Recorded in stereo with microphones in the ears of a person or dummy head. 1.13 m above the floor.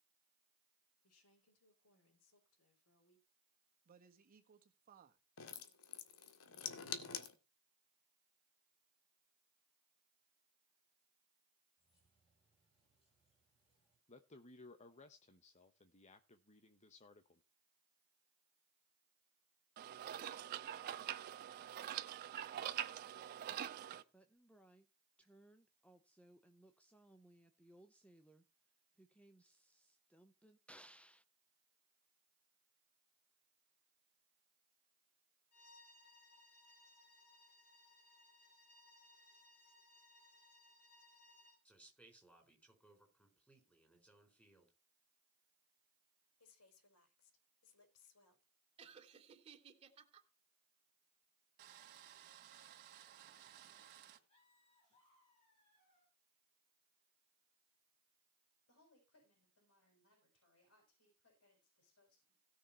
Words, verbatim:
He shrank into a corner and sulked there for a week. But is he equal to five? Let the reader arrest himself in the act of reading this article. Button-Bright turned also and looked solemnly at the old sailor, who came stumping So Space Lobby took over completely in its own field. His face relaxed. His lips swelled. Yeah. The whole equipment of the modern laboratory ought to be put at its disposal.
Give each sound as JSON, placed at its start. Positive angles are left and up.
{"t": 1.0, "sound": "a woman speaking", "side_deg": 80, "distance_m": 4.5}
{"t": 3.9, "sound": "a man speaking", "side_deg": -45, "distance_m": 1.4}
{"t": 5.4, "sound": "dripping", "side_deg": 75, "distance_m": 1.8}
{"t": 11.8, "sound": "keys jangling", "side_deg": 25, "distance_m": 5.0}
{"t": 14.1, "sound": "a man speaking", "side_deg": 40, "distance_m": 0.9}
{"t": 19.8, "sound": "dishes clattering", "side_deg": -50, "distance_m": 1.1}
{"t": 24.1, "sound": "a woman speaking", "side_deg": 10, "distance_m": 1.0}
{"t": 30.7, "sound": "a gunshot", "side_deg": 5, "distance_m": 0.7}
{"t": 35.5, "sound": "a violin", "side_deg": 50, "distance_m": 5.5}
{"t": 41.6, "sound": "a man speaking", "side_deg": 10, "distance_m": 4.5}
{"t": 46.4, "sound": "a woman speaking", "side_deg": 85, "distance_m": 5.0}
{"t": 48.8, "sound": "laughter", "side_deg": -30, "distance_m": 2.5}
{"t": 51.6, "sound": "crushing", "side_deg": -55, "distance_m": 2.5}
{"t": 54.3, "sound": "laughter", "side_deg": 35, "distance_m": 9.5}
{"t": 58.7, "sound": "a woman speaking", "side_deg": 70, "distance_m": 6.5}